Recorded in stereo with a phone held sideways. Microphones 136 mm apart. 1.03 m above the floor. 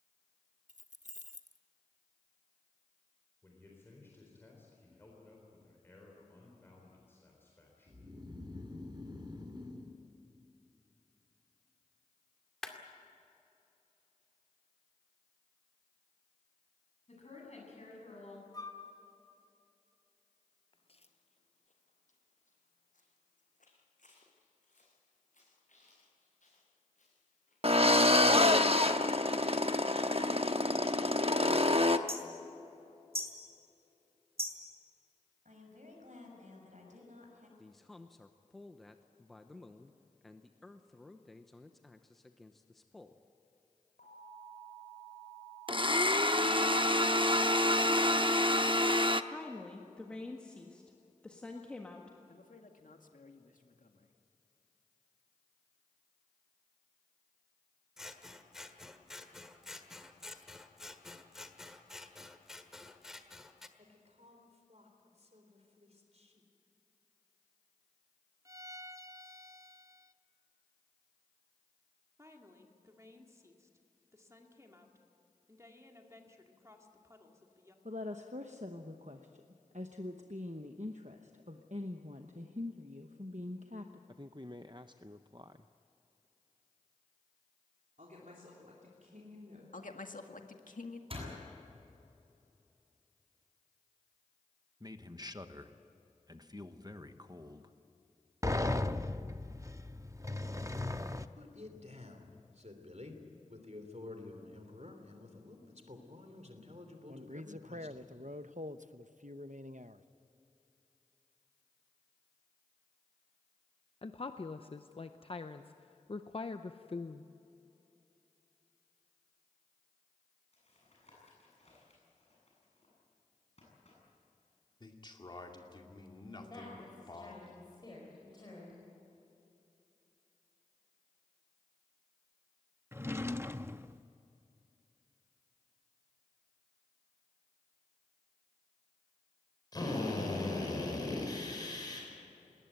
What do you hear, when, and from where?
0.7 s keys jangling: 65° right (ahead or behind), 1.1 m
3.4 s a man speaking: 15° left (ahead or behind), 4 m
7.9 s snoring: 35° right (ahead or behind), 2.5 m
12.6 s a clap: 5° left (ahead or behind), 2 m
17.1 s a woman speaking: 55° left (ahead or behind), 7.5 m
18.5 s a flute: 30° left (ahead or behind), 3.5 m
20.7 s footsteps: 40° left (ahead or behind), 1.3 m; by 27.5 s 65° left (ahead or behind), 10 m
27.6 s a drill: 45° right (ahead or behind), 0.9 m
32.1 s hammering: 50° right (ahead or behind), 3 m
35.5 s a woman speaking: 65° right (ahead or behind), 6 m
37.6 s a man speaking: centre (ahead or behind), 0.8 m
44.0 s an alarm: 80° left, 7 m
45.7 s a blender: 40° right (ahead or behind), 0.7 m
49.3 s a woman speaking: 10° left (ahead or behind), 1.5 m
52.3 s a man speaking: 75° left (ahead or behind), 2.0 m
58.0 s scissors: 5° right (ahead or behind), 1.4 m
63.8 s a woman speaking: 55° right (ahead or behind), 4 m
68.5 s a violin: 25° right (ahead or behind), 0.6 m
72.2 s a woman speaking: 20° right (ahead or behind), 2.0 m
77.8 s a woman speaking: 60° right (ahead or behind), 1.0 m
84.1 s a man speaking: 35° right (ahead or behind), 0.5 m
88.0 s a woman speaking: 70° right (ahead or behind), 3 m
89.7 s a woman speaking: 75° left (ahead or behind), 1.8 m
91.1 s a door slam: 45° right (ahead or behind), 7 m
94.8 s a man speaking: 30° right (ahead or behind), 1.1 m
98.4 s a sliding door: 25° right (ahead or behind), 0.6 m
101.4 s a man speaking: 55° right (ahead or behind), 3 m
107.1 s a man speaking: 65° right (ahead or behind), 0.8 m
114.0 s a woman speaking: 45° left (ahead or behind), 0.7 m
120.5 s tapping: 50° left (ahead or behind), 7.5 m
124.8 s a man speaking: 35° left (ahead or behind), 2.5 m
126.3 s a woman speaking: 30° left (ahead or behind), 5 m
132.9 s a drawer: 20° right (ahead or behind), 0.5 m
139.7 s a drill: 30° left (ahead or behind), 5.5 m